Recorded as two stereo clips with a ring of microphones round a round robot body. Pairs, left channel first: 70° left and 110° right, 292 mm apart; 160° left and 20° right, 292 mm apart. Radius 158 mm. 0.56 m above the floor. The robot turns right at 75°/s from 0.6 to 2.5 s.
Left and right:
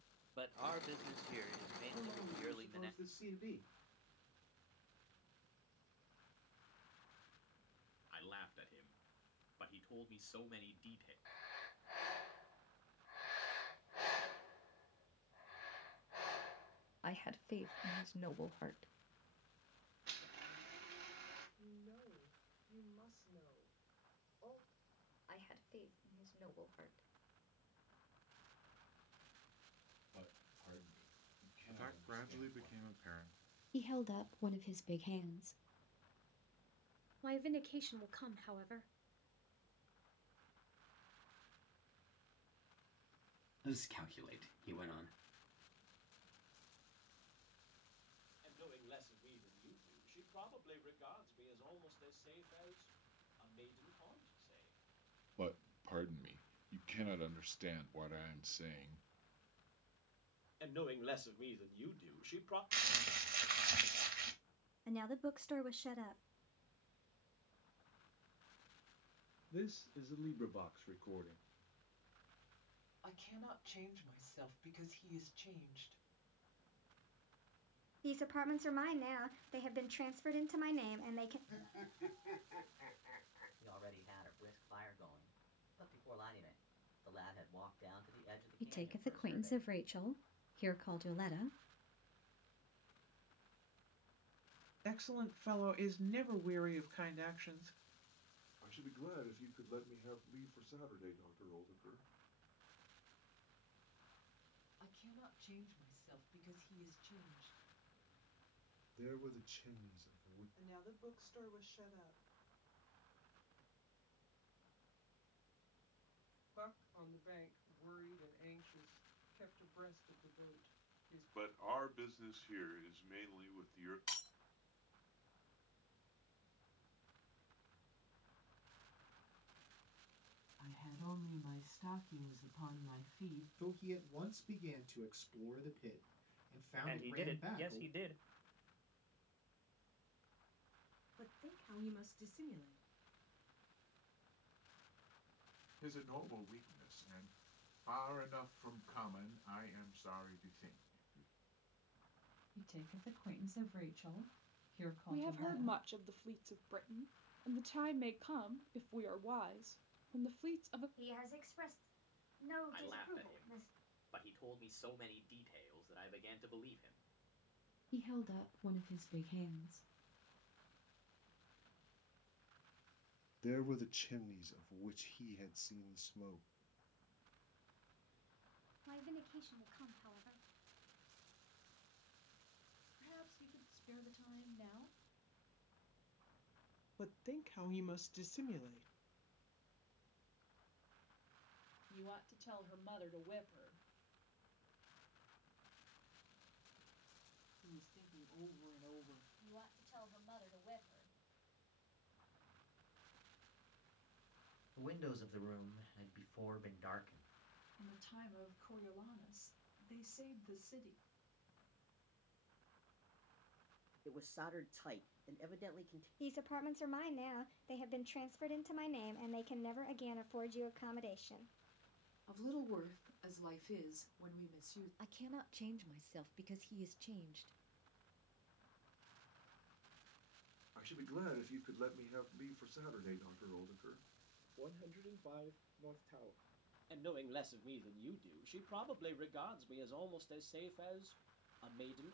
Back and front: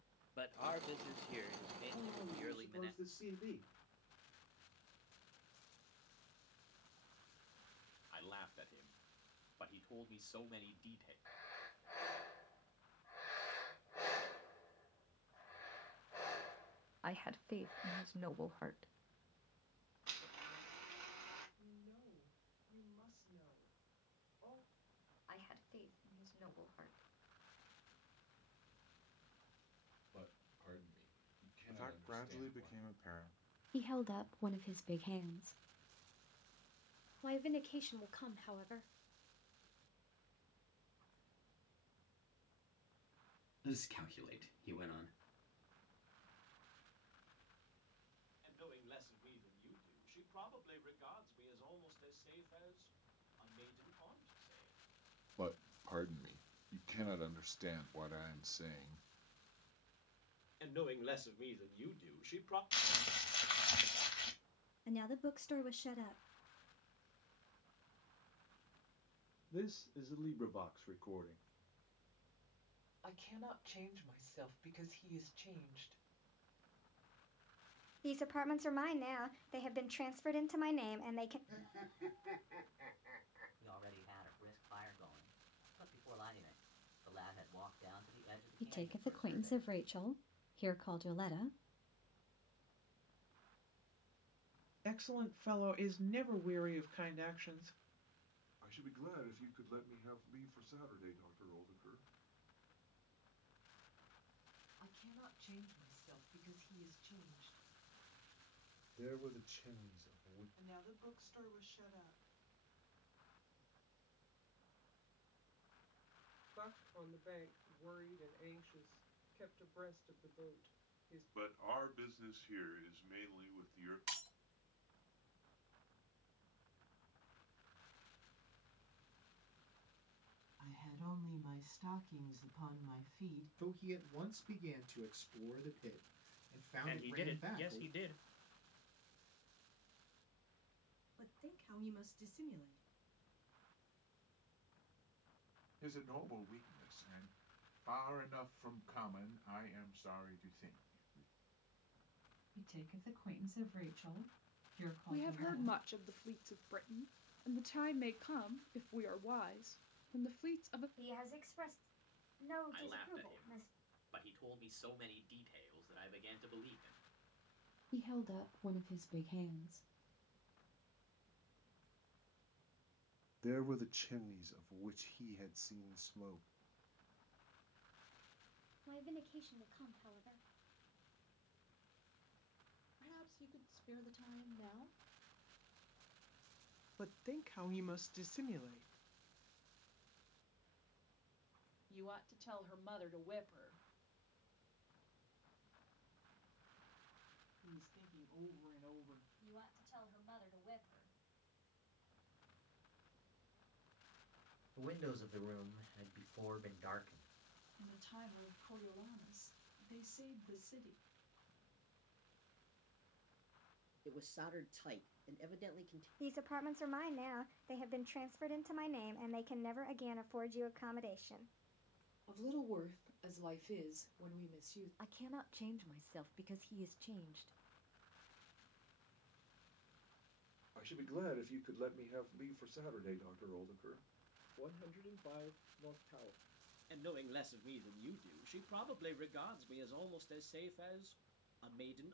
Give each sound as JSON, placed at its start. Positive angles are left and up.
{"t": 0.4, "sound": "a man speaking", "azimuth_deg": -165, "distance_m": 0.7}
{"t": 1.9, "sound": "a man speaking", "azimuth_deg": 40, "distance_m": 2.0}
{"t": 8.1, "sound": "a man speaking", "azimuth_deg": 85, "distance_m": 1.2}
{"t": 11.2, "sound": "breathing", "azimuth_deg": 75, "distance_m": 1.1}
{"t": 17.0, "sound": "a woman speaking", "azimuth_deg": 55, "distance_m": 0.6}
{"t": 20.1, "sound": "a blender", "azimuth_deg": -55, "distance_m": 1.1}
{"t": 21.6, "sound": "a woman speaking", "azimuth_deg": -10, "distance_m": 3.0}
{"t": 25.3, "sound": "a woman speaking", "azimuth_deg": 130, "distance_m": 1.3}
{"t": 30.1, "sound": "a man speaking", "azimuth_deg": 45, "distance_m": 3.5}
{"t": 31.7, "sound": "a man speaking", "azimuth_deg": -130, "distance_m": 0.7}
{"t": 33.7, "sound": "a woman speaking", "azimuth_deg": 80, "distance_m": 0.6}
{"t": 37.2, "sound": "a woman speaking", "azimuth_deg": -150, "distance_m": 0.8}
{"t": 43.6, "sound": "a man speaking", "azimuth_deg": 135, "distance_m": 1.7}
{"t": 48.4, "sound": "a man speaking", "azimuth_deg": -5, "distance_m": 3.5}
{"t": 55.4, "sound": "a man speaking", "azimuth_deg": -85, "distance_m": 0.6}
{"t": 60.6, "sound": "a man speaking", "azimuth_deg": 105, "distance_m": 1.6}
{"t": 62.7, "sound": "crumpling", "azimuth_deg": -140, "distance_m": 1.1}
{"t": 64.9, "sound": "a woman speaking", "azimuth_deg": 165, "distance_m": 0.6}
{"t": 69.5, "sound": "a man speaking", "azimuth_deg": 90, "distance_m": 0.8}
{"t": 73.0, "sound": "a woman speaking", "azimuth_deg": 50, "distance_m": 4.0}
{"t": 78.0, "sound": "a woman speaking", "azimuth_deg": -115, "distance_m": 0.8}
{"t": 81.5, "sound": "laughter", "azimuth_deg": 40, "distance_m": 4.0}
{"t": 83.6, "sound": "a man speaking", "azimuth_deg": 15, "distance_m": 3.5}
{"t": 88.6, "sound": "a woman speaking", "azimuth_deg": 95, "distance_m": 0.7}
{"t": 94.8, "sound": "a woman speaking", "azimuth_deg": -70, "distance_m": 0.9}
{"t": 98.6, "sound": "a man speaking", "azimuth_deg": 0, "distance_m": 1.8}
{"t": 104.8, "sound": "a woman speaking", "azimuth_deg": 30, "distance_m": 3.5}
{"t": 109.0, "sound": "a man speaking", "azimuth_deg": -70, "distance_m": 2.0}
{"t": 110.6, "sound": "a woman speaking", "azimuth_deg": -10, "distance_m": 3.0}
{"t": 116.5, "sound": "a woman speaking", "azimuth_deg": 60, "distance_m": 3.0}
{"t": 121.3, "sound": "a man speaking", "azimuth_deg": -25, "distance_m": 1.6}
{"t": 124.1, "sound": "breaking glass", "azimuth_deg": -10, "distance_m": 4.0}
{"t": 130.6, "sound": "a woman speaking", "azimuth_deg": -5, "distance_m": 4.0}
{"t": 133.6, "sound": "a man speaking", "azimuth_deg": -15, "distance_m": 3.5}
{"t": 136.8, "sound": "a man speaking", "azimuth_deg": 170, "distance_m": 0.9}
{"t": 141.2, "sound": "a woman speaking", "azimuth_deg": -15, "distance_m": 3.5}
{"t": 145.8, "sound": "a man speaking", "azimuth_deg": 30, "distance_m": 3.0}
{"t": 152.6, "sound": "a woman speaking", "azimuth_deg": -10, "distance_m": 3.5}
{"t": 155.1, "sound": "a woman speaking", "azimuth_deg": -170, "distance_m": 0.7}
{"t": 161.0, "sound": "a woman speaking", "azimuth_deg": 45, "distance_m": 3.0}
{"t": 162.7, "sound": "a man speaking", "azimuth_deg": -10, "distance_m": 1.7}
{"t": 167.9, "sound": "a woman speaking", "azimuth_deg": 85, "distance_m": 1.0}
{"t": 173.4, "sound": "a man speaking", "azimuth_deg": 50, "distance_m": 0.6}
{"t": 178.9, "sound": "a woman speaking", "azimuth_deg": -90, "distance_m": 0.9}
{"t": 183.0, "sound": "a woman speaking", "azimuth_deg": 80, "distance_m": 1.3}
{"t": 187.0, "sound": "a woman speaking", "azimuth_deg": 75, "distance_m": 0.6}
{"t": 191.9, "sound": "a woman speaking", "azimuth_deg": 75, "distance_m": 1.2}
{"t": 197.6, "sound": "a woman speaking", "azimuth_deg": 10, "distance_m": 1.5}
{"t": 199.4, "sound": "a woman speaking", "azimuth_deg": -5, "distance_m": 4.0}
{"t": 204.8, "sound": "a man speaking", "azimuth_deg": 30, "distance_m": 2.0}
{"t": 207.8, "sound": "a woman speaking", "azimuth_deg": 5, "distance_m": 3.5}
{"t": 214.1, "sound": "a man speaking", "azimuth_deg": -40, "distance_m": 0.7}
{"t": 216.2, "sound": "a woman speaking", "azimuth_deg": 45, "distance_m": 0.6}
{"t": 222.3, "sound": "a woman speaking", "azimuth_deg": 45, "distance_m": 3.0}
{"t": 225.0, "sound": "a woman speaking", "azimuth_deg": -100, "distance_m": 0.6}
{"t": 230.8, "sound": "a man speaking", "azimuth_deg": -80, "distance_m": 1.4}
{"t": 234.6, "sound": "a man speaking", "azimuth_deg": -155, "distance_m": 0.8}
{"t": 236.9, "sound": "a man speaking", "azimuth_deg": -45, "distance_m": 0.9}